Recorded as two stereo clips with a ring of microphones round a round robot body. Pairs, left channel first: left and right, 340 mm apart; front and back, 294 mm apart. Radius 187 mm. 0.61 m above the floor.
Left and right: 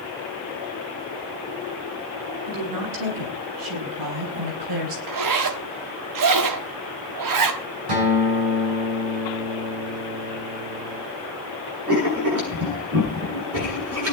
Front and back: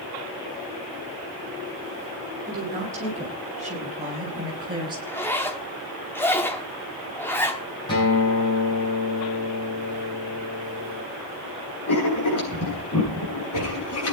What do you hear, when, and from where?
2.5 s a woman speaking: 115° right, 8 m; by 5.0 s 105° right, 4.5 m
5.1 s a zipper: 80° right, 1.3 m
7.9 s a guitar: 75° right, 9 m
11.9 s writing: 45° right, 9 m